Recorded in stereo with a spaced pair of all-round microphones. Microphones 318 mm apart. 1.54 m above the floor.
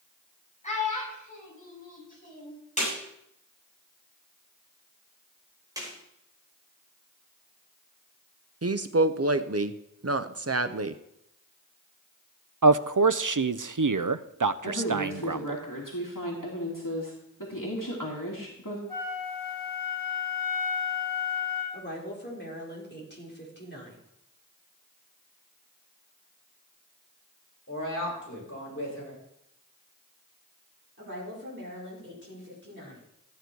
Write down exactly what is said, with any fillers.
He spoke lightly, not sadly. Of course she's here, doctor Everywhere Stein through the grumbled. records, we find evidences that the ancient Irish, both Arrival from Maryland, eighteen fifty-nine. Or I ought to have gone with her. Arrival from Maryland, eighteen fifty-nine.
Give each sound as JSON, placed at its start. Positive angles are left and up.
{"t": 0.6, "sound": "a child speaking", "side_deg": 20, "distance_m": 7.5}
{"t": 2.8, "sound": "a snare drum", "side_deg": 20, "distance_m": 8.0}
{"t": 5.8, "sound": "a snare drum", "side_deg": -10, "distance_m": 5.5}
{"t": 8.6, "sound": "a woman speaking", "side_deg": -50, "distance_m": 0.6}
{"t": 12.6, "sound": "a man speaking", "side_deg": -70, "distance_m": 0.6}
{"t": 14.6, "sound": "a woman speaking", "side_deg": 80, "distance_m": 3.0}
{"t": 18.9, "sound": "a flute", "side_deg": -25, "distance_m": 7.0}
{"t": 21.7, "sound": "a woman speaking", "side_deg": 35, "distance_m": 4.0}
{"t": 27.7, "sound": "a woman speaking", "side_deg": 45, "distance_m": 7.5}
{"t": 31.0, "sound": "a woman speaking", "side_deg": -35, "distance_m": 5.0}